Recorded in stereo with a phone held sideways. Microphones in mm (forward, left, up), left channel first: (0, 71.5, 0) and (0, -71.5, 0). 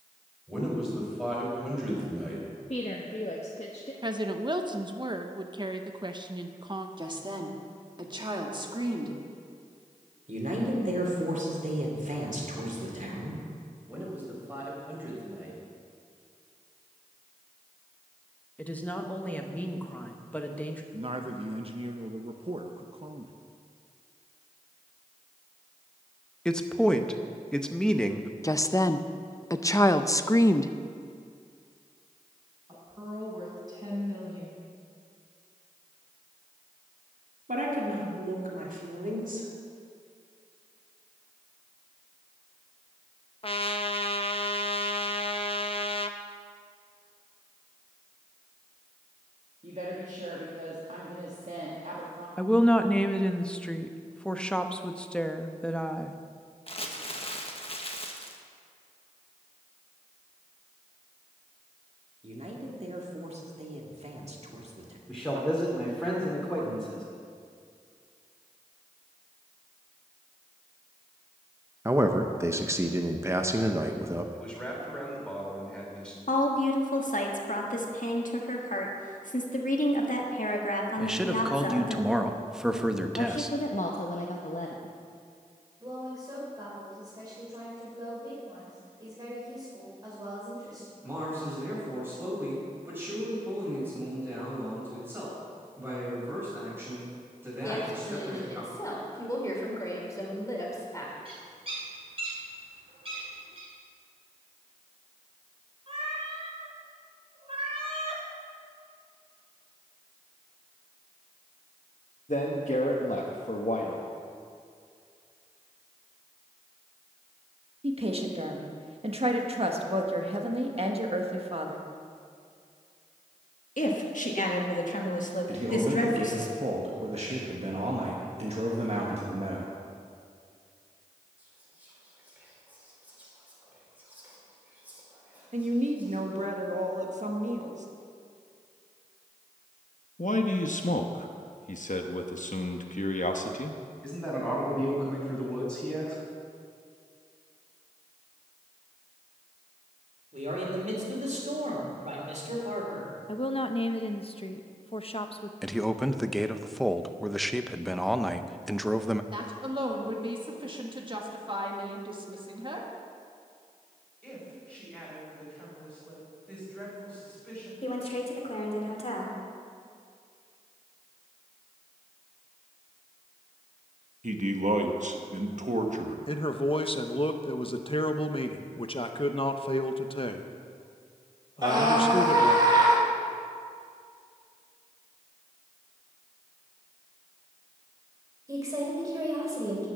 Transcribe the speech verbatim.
When it was the five hundredth night, Peter, Felix pitched it. President Wilson's word would carry the question into Congress. Just then, a child screamed. Uniting their forces, they advanced towards the town. When it was the five hundredth night. It is not only a mean crime, but a danger. Neither the engineer nor the reporter could clone it. Its point, its meaning. Just then, a child screamed. A pearl worth ten million. But I could not milk my feelings. You better be sure, because I'm going to send out. I will not name it in the street, for shops would stare that I. United their forces, they advanced towards the town. We shall visit my friends and acquaintances. However, they succeeded in passing the night without. It was wrapped around the bottle and had this. All beautiful sights brought this pang to her heart, since the reading of that paragraph on I should have called you tomorrow for further tests. She at Malta when I got the letter. Blowing soap bubbles, especially trying to blow big ones, is very useful as well as interesting. Mars is therefore slowly but surely pulling its moon down onto itself by a reverse action to that like separate itself. You will hear from Graves and Lips act. Then Garrett left for Whitehall. Be patient, darling, and try to trust both your heavenly and your earthly Father. If, she added with a tremulous lip, this dreadful is pulled where the sheep had been all night and drove them out into the meadow. And you need no bread at all at some meals. Why do you smoke? He said with assumed curiosity. Isn't that an automobile coming through the woods? He asked. We are in the midst of the storm, by Mister Harper. I will not name it in the street, for shops would. And he opened the gate of the fold where the sheep had been all night and drove them. That alone would be sufficient to justify me in dismissing her. If, she added with a tremulous lip, this dreadful suspicion. He went straight to the Clarendon Hotel. He delights in torture. In her voice and look there was a terrible meaning, which I could not fail to take. I understood it now. He excited the curiosity of people.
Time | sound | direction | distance
0.5 | a man speaking | 5° right (ahead or behind) | 4.5 m
2.7 | a woman speaking | 50° left (ahead or behind) | 1.1 m
4.0 | a woman speaking | 35° right (ahead or behind) | 0.7 m
7.0 | a woman speaking | 35° right (ahead or behind) | 1.5 m
10.3 | a man speaking | 65° right (ahead or behind) | 2.5 m
13.9 | a man speaking | 15° right (ahead or behind) | 4 m
18.6 | a woman speaking | 10° left (ahead or behind) | 1.2 m
20.9 | a man speaking | 40° right (ahead or behind) | 0.7 m
26.4 | a man speaking | 5° left (ahead or behind) | 0.7 m
28.4 | a woman speaking | 25° left (ahead or behind) | 0.5 m
32.7 | a woman speaking | 25° right (ahead or behind) | 6 m
37.5 | a woman speaking | 70° right (ahead or behind) | 2.5 m
43.4 | a trumpet | 40° left (ahead or behind) | 0.6 m
49.6 | a woman speaking | 55° right (ahead or behind) | 1.8 m
52.4 | a woman speaking | 5° left (ahead or behind) | 0.7 m
56.7 | crumpling | 45° left (ahead or behind) | 1.2 m
62.2 | a man speaking | 50° right (ahead or behind) | 2.0 m
65.1 | a man speaking | 5° left (ahead or behind) | 2 m
71.8 | a man speaking | 20° right (ahead or behind) | 0.7 m
74.3 | a man speaking | 5° left (ahead or behind) | 3 m
76.3 | a woman speaking | 65° left (ahead or behind) | 1.4 m
81.0 | a man speaking | 5° right (ahead or behind) | 1.0 m
83.2 | a woman speaking | 60° left (ahead or behind) | 0.9 m
85.8 | a woman speaking | 25° right (ahead or behind) | 3.5 m
91.0 | a man speaking | 15° right (ahead or behind) | 5 m
97.6 | a woman speaking | 25° left (ahead or behind) | 2.5 m
101.2 | a bird | 45° right (ahead or behind) | 3.5 m
105.9 | a cat meowing | 40° right (ahead or behind) | 2.5 m
112.3 | a man speaking | 60° left (ahead or behind) | 1.2 m
117.8 | a woman speaking | 45° right (ahead or behind) | 1.3 m
123.8 | a woman speaking | 65° left (ahead or behind) | 1.6 m
125.5 | a man speaking | 50° right (ahead or behind) | 1.4 m
131.4 | whispering | 10° right (ahead or behind) | 4 m
135.5 | a woman speaking | 55° right (ahead or behind) | 1.4 m
140.2 | a man speaking | 65° left (ahead or behind) | 0.8 m
144.0 | a man speaking | 5° left (ahead or behind) | 5 m
150.3 | a man speaking | 55° right (ahead or behind) | 3 m
153.3 | a woman speaking | 45° left (ahead or behind) | 0.8 m
155.6 | a man speaking | centre (ahead or behind) | 0.6 m
159.3 | a woman speaking | 35° right (ahead or behind) | 1.7 m
164.2 | a woman speaking | 10° left (ahead or behind) | 6 m
167.8 | a woman speaking | 45° left (ahead or behind) | 2.5 m
174.2 | a man speaking | 60° right (ahead or behind) | 1.2 m
176.3 | a man speaking | 40° left (ahead or behind) | 0.7 m
181.6 | a scream | 30° right (ahead or behind) | 4 m
188.5 | a woman speaking | 25° right (ahead or behind) | 3.5 m